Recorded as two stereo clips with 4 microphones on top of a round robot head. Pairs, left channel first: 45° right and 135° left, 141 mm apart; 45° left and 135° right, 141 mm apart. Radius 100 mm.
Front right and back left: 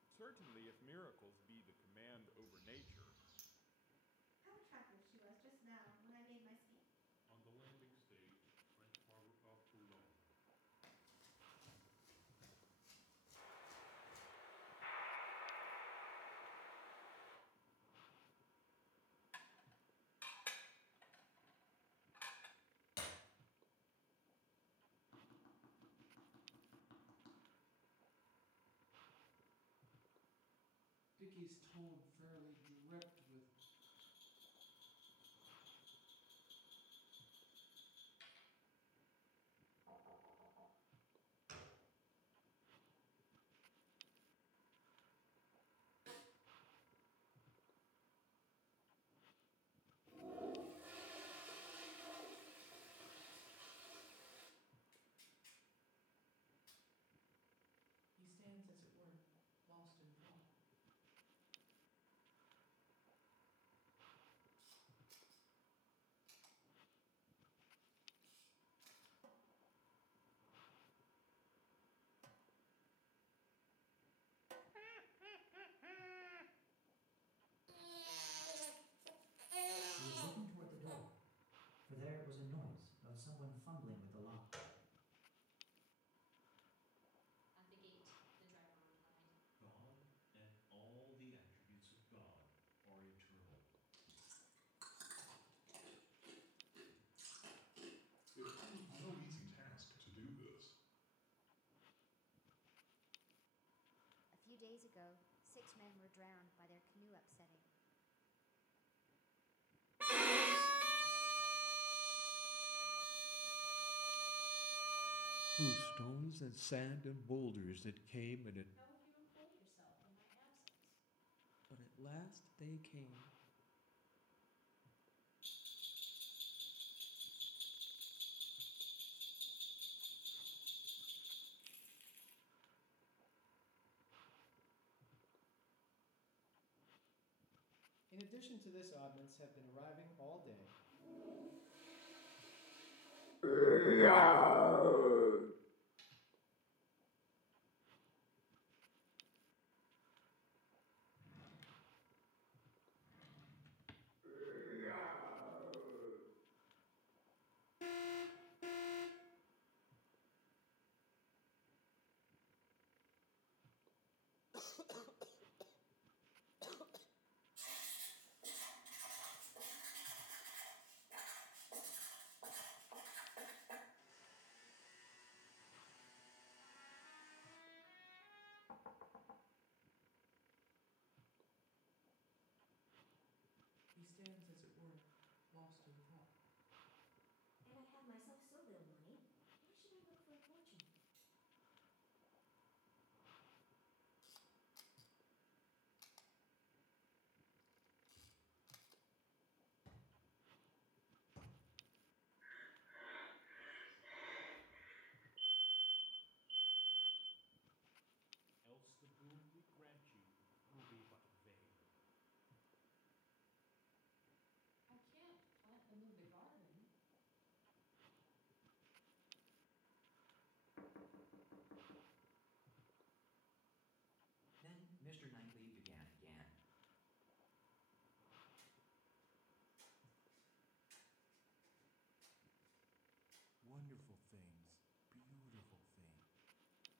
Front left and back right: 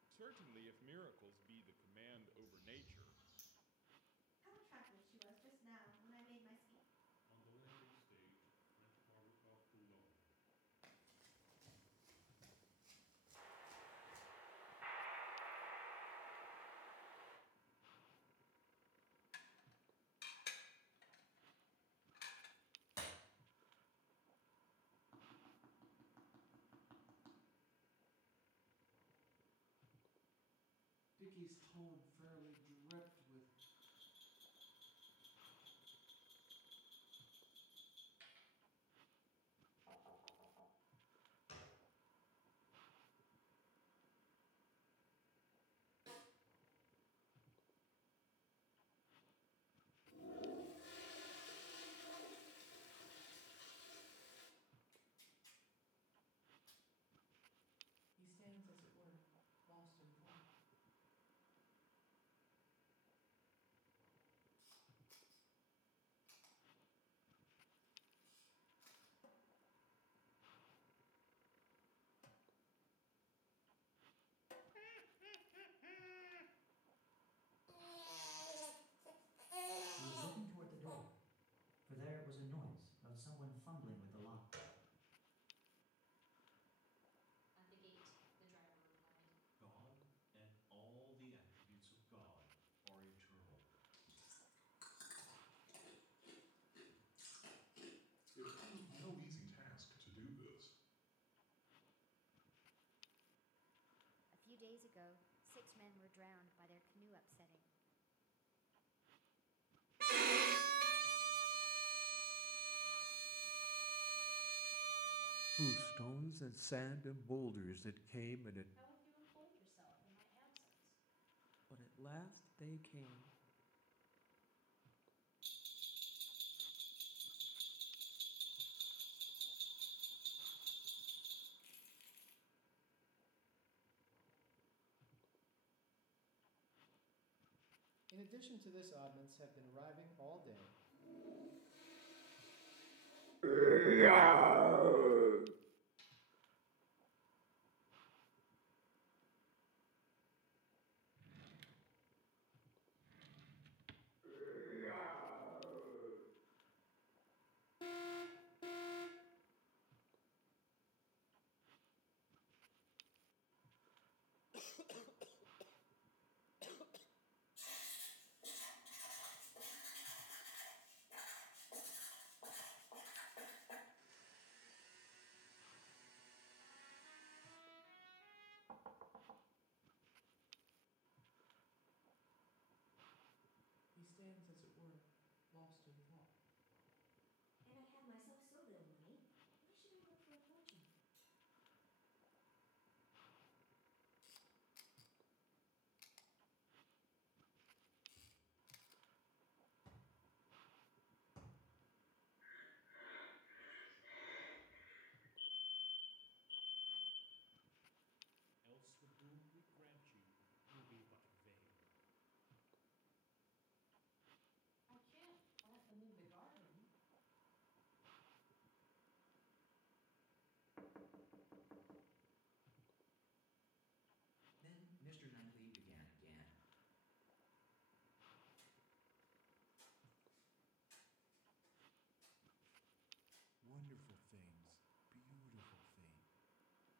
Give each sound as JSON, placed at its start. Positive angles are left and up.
{"t": 0.1, "sound": "a man speaking", "azimuth_deg": -120, "distance_m": 0.7}
{"t": 2.4, "sound": "a bird", "azimuth_deg": 115, "distance_m": 3.0}
{"t": 4.4, "sound": "a woman speaking", "azimuth_deg": 140, "distance_m": 6.5}
{"t": 7.3, "sound": "a man speaking", "azimuth_deg": 35, "distance_m": 2.5}
{"t": 10.8, "sound": "running footsteps", "azimuth_deg": -55, "distance_m": 2.5}
{"t": 13.3, "sound": "an explosion", "azimuth_deg": -55, "distance_m": 3.0}
{"t": 19.3, "sound": "dishes clattering", "azimuth_deg": 30, "distance_m": 0.7}
{"t": 23.0, "sound": "breaking glass", "azimuth_deg": -20, "distance_m": 4.0}
{"t": 25.1, "sound": "tapping", "azimuth_deg": -55, "distance_m": 2.5}
{"t": 31.2, "sound": "a woman speaking", "azimuth_deg": 155, "distance_m": 8.0}
{"t": 33.6, "sound": "a bell", "azimuth_deg": -40, "distance_m": 5.0}
{"t": 38.2, "sound": "a dropped coin", "azimuth_deg": -55, "distance_m": 2.5}
{"t": 39.9, "sound": "knocking", "azimuth_deg": 125, "distance_m": 4.5}
{"t": 41.5, "sound": "a gunshot", "azimuth_deg": 100, "distance_m": 1.4}
{"t": 46.1, "sound": "a snare drum", "azimuth_deg": 165, "distance_m": 6.0}
{"t": 50.1, "sound": "a toilet flushing", "azimuth_deg": 55, "distance_m": 1.0}
{"t": 54.9, "sound": "tearing paper", "azimuth_deg": -20, "distance_m": 4.0}
{"t": 58.2, "sound": "a woman speaking", "azimuth_deg": 120, "distance_m": 6.5}
{"t": 64.6, "sound": "a camera shutter", "azimuth_deg": 125, "distance_m": 4.0}
{"t": 69.2, "sound": "a cupboard door", "azimuth_deg": 90, "distance_m": 0.6}
{"t": 74.7, "sound": "laughter", "azimuth_deg": 55, "distance_m": 1.3}
{"t": 77.7, "sound": "a baby crying", "azimuth_deg": 120, "distance_m": 0.9}
{"t": 80.0, "sound": "a man speaking", "azimuth_deg": 135, "distance_m": 8.0}
{"t": 84.5, "sound": "a gunshot", "azimuth_deg": -140, "distance_m": 2.5}
{"t": 87.5, "sound": "a woman speaking", "azimuth_deg": 160, "distance_m": 5.0}
{"t": 89.6, "sound": "a man speaking", "azimuth_deg": -45, "distance_m": 7.0}
{"t": 93.9, "sound": "chewing", "azimuth_deg": 85, "distance_m": 3.0}
{"t": 98.3, "sound": "a man speaking", "azimuth_deg": -15, "distance_m": 4.0}
{"t": 104.3, "sound": "a woman speaking", "azimuth_deg": -85, "distance_m": 0.8}
{"t": 110.0, "sound": "a violin", "azimuth_deg": -150, "distance_m": 1.1}
{"t": 115.6, "sound": "a man speaking", "azimuth_deg": -25, "distance_m": 0.6}
{"t": 118.8, "sound": "a woman speaking", "azimuth_deg": -35, "distance_m": 5.0}
{"t": 121.7, "sound": "a woman speaking", "azimuth_deg": -30, "distance_m": 0.7}
{"t": 125.4, "sound": "a bell", "azimuth_deg": -125, "distance_m": 1.9}
{"t": 131.6, "sound": "keys jangling", "azimuth_deg": 30, "distance_m": 1.2}
{"t": 138.1, "sound": "a man speaking", "azimuth_deg": -85, "distance_m": 1.5}
{"t": 140.9, "sound": "a toilet flushing", "azimuth_deg": 55, "distance_m": 2.5}
{"t": 143.4, "sound": "a scream", "azimuth_deg": -100, "distance_m": 0.6}
{"t": 146.0, "sound": "a dropped coin", "azimuth_deg": 105, "distance_m": 4.0}
{"t": 151.2, "sound": "a drawer", "azimuth_deg": -120, "distance_m": 0.6}
{"t": 154.2, "sound": "a scream", "azimuth_deg": 125, "distance_m": 5.5}
{"t": 157.8, "sound": "an alarm", "azimuth_deg": -10, "distance_m": 1.9}
{"t": 164.5, "sound": "a cough", "azimuth_deg": 20, "distance_m": 0.6}
{"t": 167.6, "sound": "writing", "azimuth_deg": 100, "distance_m": 3.5}
{"t": 173.9, "sound": "a blender", "azimuth_deg": -120, "distance_m": 1.5}
{"t": 176.6, "sound": "a trumpet", "azimuth_deg": -80, "distance_m": 3.5}
{"t": 178.7, "sound": "knocking", "azimuth_deg": -85, "distance_m": 0.6}
{"t": 183.9, "sound": "a woman speaking", "azimuth_deg": 110, "distance_m": 3.5}
{"t": 187.7, "sound": "a woman speaking", "azimuth_deg": 0, "distance_m": 3.0}
{"t": 191.1, "sound": "cutlery clinking", "azimuth_deg": 155, "distance_m": 7.0}
{"t": 194.2, "sound": "a camera shutter", "azimuth_deg": 20, "distance_m": 0.6}
{"t": 198.2, "sound": "a thud", "azimuth_deg": -15, "distance_m": 6.0}
{"t": 202.4, "sound": "breathing", "azimuth_deg": 45, "distance_m": 3.0}
{"t": 205.4, "sound": "a fire alarm", "azimuth_deg": 115, "distance_m": 4.5}
{"t": 208.6, "sound": "a man speaking", "azimuth_deg": -125, "distance_m": 1.6}
{"t": 214.9, "sound": "a woman speaking", "azimuth_deg": 130, "distance_m": 6.0}
{"t": 220.8, "sound": "knocking", "azimuth_deg": -40, "distance_m": 1.1}
{"t": 224.6, "sound": "a man speaking", "azimuth_deg": 30, "distance_m": 3.0}
{"t": 228.6, "sound": "breathing", "azimuth_deg": 120, "distance_m": 7.0}
{"t": 233.6, "sound": "a man speaking", "azimuth_deg": -155, "distance_m": 0.8}